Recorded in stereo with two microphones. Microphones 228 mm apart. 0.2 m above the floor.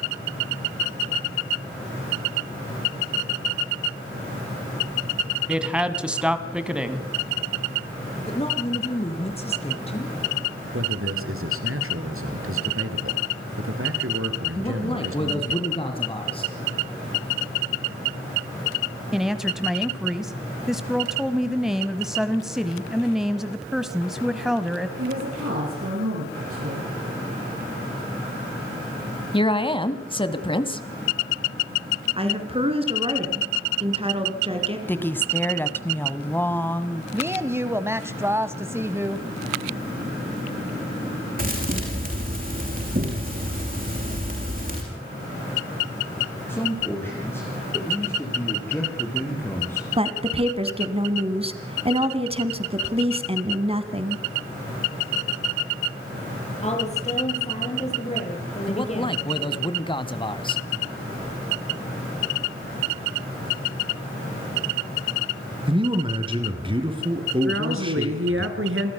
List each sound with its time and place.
5.5 s a woman speaking: 5° right (ahead or behind), 1.8 m
8.3 s a woman speaking: 25° left (ahead or behind), 3 m
10.7 s a man speaking: 70° right (ahead or behind), 3 m
14.6 s a man speaking: 25° left (ahead or behind), 2.5 m
19.1 s a woman speaking: centre (ahead or behind), 1.0 m
25.0 s a woman speaking: 80° right, 8.5 m
29.3 s a woman speaking: 20° left (ahead or behind), 1.3 m
32.2 s a woman speaking: 25° right (ahead or behind), 3 m
34.9 s a woman speaking: 10° left (ahead or behind), 1.2 m
37.1 s a woman speaking: 10° right (ahead or behind), 1.0 m
41.4 s a thud: 40° right (ahead or behind), 5.5 m
46.5 s a man speaking: 10° left (ahead or behind), 5.5 m
50.0 s a woman speaking: 25° right (ahead or behind), 1.8 m
56.6 s a woman speaking: 30° left (ahead or behind), 6 m
58.7 s a man speaking: 20° left (ahead or behind), 1.2 m
65.7 s a man speaking: 20° right (ahead or behind), 3 m
67.5 s a woman speaking: 65° right (ahead or behind), 3.5 m